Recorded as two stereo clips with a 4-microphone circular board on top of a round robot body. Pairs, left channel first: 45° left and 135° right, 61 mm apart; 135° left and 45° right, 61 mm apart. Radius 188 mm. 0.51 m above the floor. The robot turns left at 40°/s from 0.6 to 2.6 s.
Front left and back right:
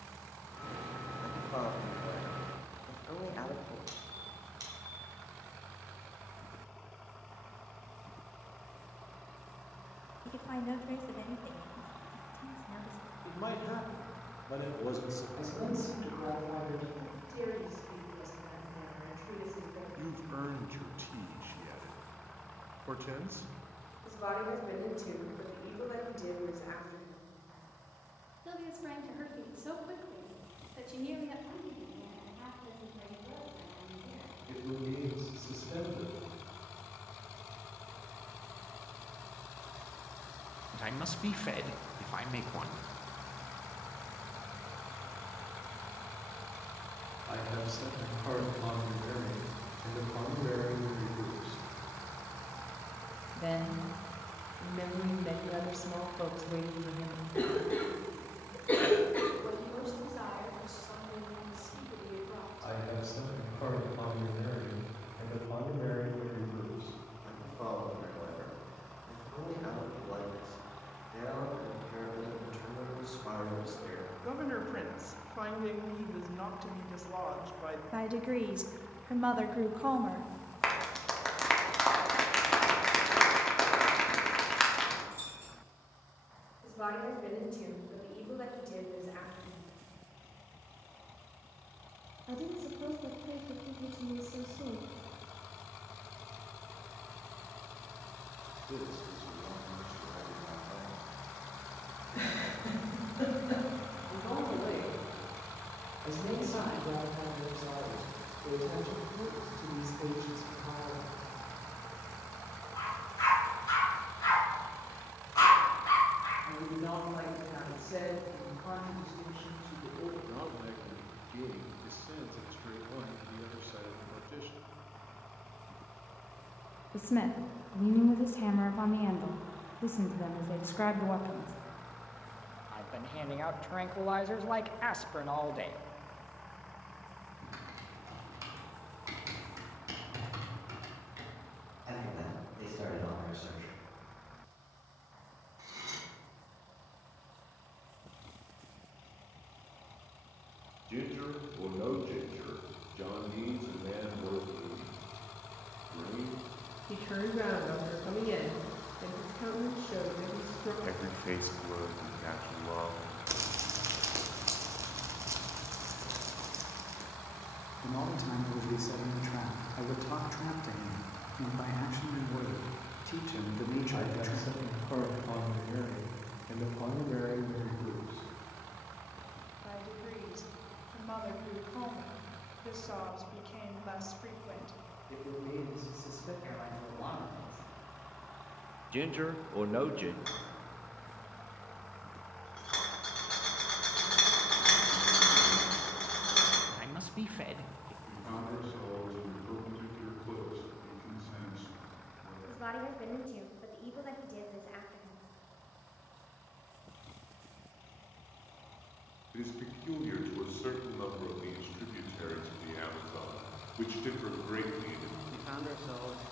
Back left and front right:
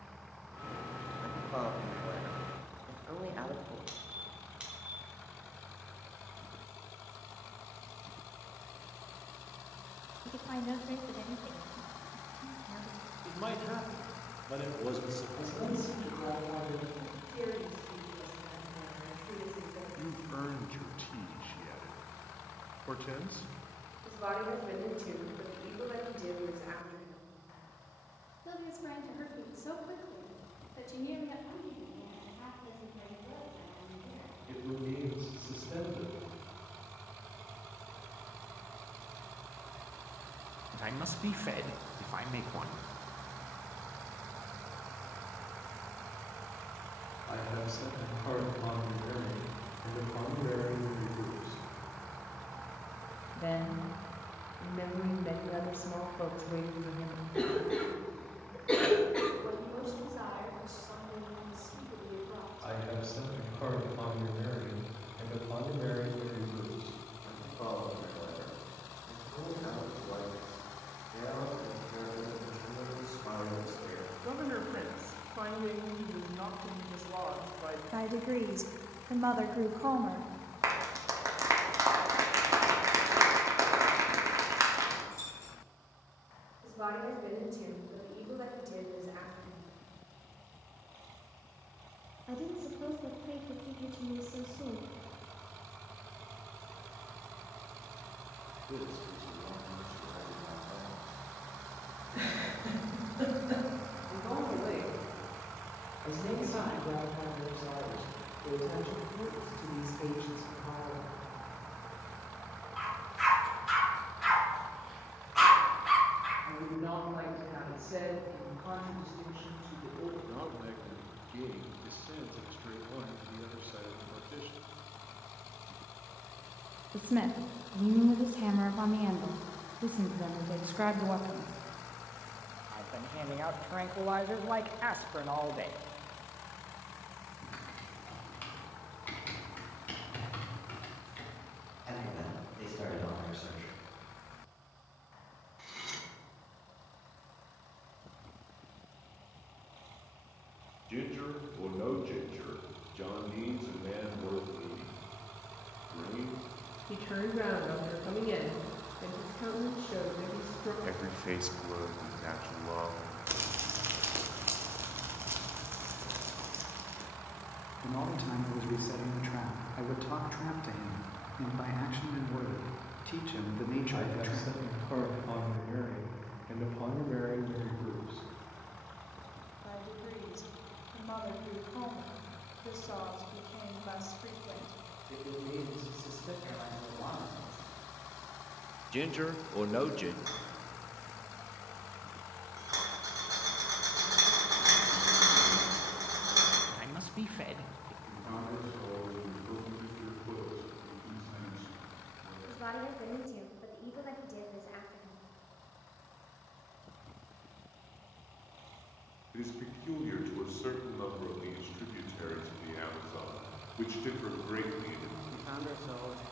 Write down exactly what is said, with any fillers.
D'accord, voilà. Então ela ficou He could find no trace of anything. It seems nervous. It might happen, but it was a success. Expensive to go all out, isn't it? How dare you speak to us in that manner and treat us as though... You've earned your tea, she added. Hortense? His body has been entombed, but the evil that he did lives after him. Sylvia sprang to her feet so quickly that she nearly upended him against the half-concentrated rope that hung midair. It remains suspended. And I must be fed if I make one. I have set my heart upon marrying, and upon marrying yours. Then, remembering many other small folks waiting for him, what he most desired was some way to see that he had brought. I have set my heart upon your marrying, and upon your marrying Mary Bruce. I can follow him, however, if only out of politeness, down an apparently interminable spiral of stairs. Governor Prince, finding he was not to be dislodged by... By degrees, her mother grew calmer. His body has been entombed, but the evil that he did lives after him. I didn't suppose that fate would give you to me so soon. This was a long mystery I did not know. I'm going away. As many seek to gratify their desires, they attach importance to these agents of power. I would not like to have it said, in contradistinction to the old... Not like the gate descends in a straight line to the other side of the partition. The smith, leaning with his hammer upon the anvil, listened to them as they described the weapons. I've been handing out tranquilizers like aspirin all day. After that, they started on their search. Ginger or no ginger, John needs a man worth meeting. Green? He turned round on their coming in, and his countenance showed that he struck... Every face glowed with natural love. When all the time I was resetting the trap, I would talk trap to him, and by action and word, teach him the nature I of the trap. I have set my heart upon your marrying, and upon your marrying Mary Bruce. By degrees, her mother grew calmer. The sobs became less frequent. It remains suspended. And I for one think so. Ginger or no ginger. I must be fed. We found our skulls and the purple ginger quills of ancient sandstone. Where? His body has been entombed, but the evil that he did lives after him. It is peculiar to a certain number of these tributaries of the Amazon, which differ greatly in... We found ourselves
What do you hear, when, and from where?
1.2 s a man speaking: 70° left, 1.0 m; by 3.8 s 10° left, 1.0 m
3.9 s a squeak: 120° right, 1.8 m
10.2 s a woman speaking: 80° left, 1.1 m
13.2 s a man speaking: 50° left, 1.4 m
15.4 s a woman speaking: 170° right, 4 m
17.0 s a woman speaking: 110° right, 2.0 m
20.0 s a man speaking: 170° right, 0.9 m
24.1 s a woman speaking: 20° left, 2 m
28.4 s a woman speaking: 155° left, 2.0 m
31.4 s a woman speaking: 175° left, 3 m
34.5 s a man speaking: 110° right, 3.5 m
40.7 s a man speaking: 20° right, 0.8 m
47.3 s a man speaking: 135° left, 2 m
53.4 s a woman speaking: 125° left, 1.1 m
57.3 s a cough: 70° left, 1.2 m
59.4 s a woman speaking: 45° right, 4 m
62.6 s a man speaking: 60° left, 2.5 m
67.2 s a man speaking: 130° left, 2.5 m
74.2 s a woman speaking: 55° right, 1.4 m
77.9 s a woman speaking: 70° right, 0.9 m
80.6 s a clap: 35° right, 1.5 m
85.1 s keys jangling: 170° left, 3 m
86.6 s a woman speaking: 30° right, 3.5 m
92.3 s a woman speaking: 120° right, 1.0 m
98.7 s a man speaking: 65° right, 1.3 m
102.1 s a giggle: straight ahead, 3 m
104.1 s a woman speaking: 30° left, 1.5 m
106.0 s a woman speaking: 165° right, 2.5 m
112.8 s a dog barking: 40° left, 3 m
116.5 s a woman speaking: 5° right, 1.9 m
120.2 s a man speaking: 95° right, 1.1 m
126.9 s a woman speaking: 10° left, 0.8 m
132.7 s a man speaking: 20° right, 0.7 m
137.4 s typing on a keyboard: 165° right, 1.6 m
141.8 s a man speaking: 145° right, 4 m
145.6 s cutlery clinking: 130° right, 1.5 m
150.9 s a man speaking: 125° right, 1.2 m
156.9 s a woman speaking: 85° left, 1.3 m
160.8 s a man speaking: 15° left, 0.8 m
163.3 s crumpling: 100° right, 0.7 m
167.8 s a man speaking: 70° left, 1.2 m
173.9 s a man speaking: 65° left, 1.2 m
179.6 s a woman speaking: 125° left, 1.4 m
185.1 s a man speaking: straight ahead, 1.9 m
186.4 s a man speaking: 105° left, 2.5 m
188.9 s a man speaking: 145° right, 0.6 m
190.3 s a rattle: 30° right, 1.7 m
196.7 s a man speaking: 95° right, 0.7 m
198.1 s a man speaking: 45° right, 4 m
202.5 s a woman speaking: 105° left, 1.0 m
209.3 s a man speaking: 90° left, 1.5 m
215.3 s a man speaking: 70° right, 0.9 m